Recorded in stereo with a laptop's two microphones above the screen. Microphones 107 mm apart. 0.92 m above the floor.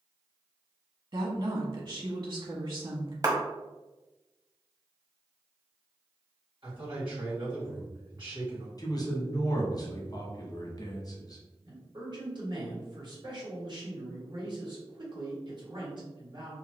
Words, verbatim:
Doubt not that she will discover some He was enormously popular at dances. An urgent demand for special machinery raises quickly its rent and value.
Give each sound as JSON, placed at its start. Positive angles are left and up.
{"t": 1.1, "sound": "a woman speaking", "side_deg": -50, "distance_m": 1.2}
{"t": 3.2, "sound": "a clap", "side_deg": -40, "distance_m": 0.9}
{"t": 6.6, "sound": "a man speaking", "side_deg": -50, "distance_m": 1.9}
{"t": 8.8, "sound": "a man speaking", "side_deg": 40, "distance_m": 0.9}
{"t": 11.7, "sound": "a man speaking", "side_deg": -45, "distance_m": 1.2}